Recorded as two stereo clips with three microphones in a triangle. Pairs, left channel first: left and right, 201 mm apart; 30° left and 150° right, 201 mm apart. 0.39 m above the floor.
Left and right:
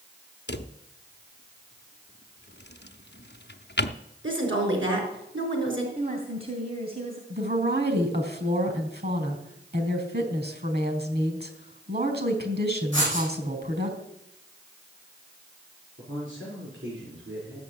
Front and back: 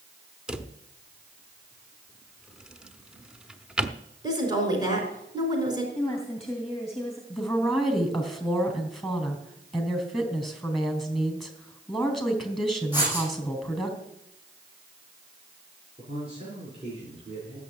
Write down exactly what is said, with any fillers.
Isn't only that, no one knows it in less than two years. He was the variety of flora and fauna and their fitness for man's needs largely condition the possible production. Upon several occasions we have had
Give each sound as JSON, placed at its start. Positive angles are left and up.
{"t": 0.5, "sound": "a drawer", "azimuth_deg": 125, "distance_m": 0.8}
{"t": 4.2, "sound": "a woman speaking", "azimuth_deg": -80, "distance_m": 4.5}
{"t": 6.0, "sound": "a woman speaking", "azimuth_deg": -60, "distance_m": 2.5}
{"t": 7.3, "sound": "a woman speaking", "azimuth_deg": -60, "distance_m": 3.5}
{"t": 12.9, "sound": "writing", "azimuth_deg": -70, "distance_m": 9.0}
{"t": 16.0, "sound": "a man speaking", "azimuth_deg": -90, "distance_m": 6.0}